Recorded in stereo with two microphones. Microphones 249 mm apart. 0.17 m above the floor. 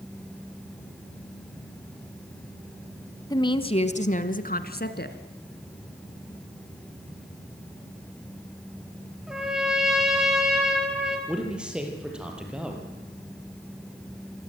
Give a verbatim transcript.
The means used is known as a contraceptive. Would it be safe for Tom to go?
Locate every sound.
3.3 s a woman speaking: 15° left (ahead or behind), 1.1 m; by 5.2 s 45° left (ahead or behind), 1.7 m
9.3 s a trumpet: 5° right (ahead or behind), 4 m
11.3 s a man speaking: 5° right (ahead or behind), 4.5 m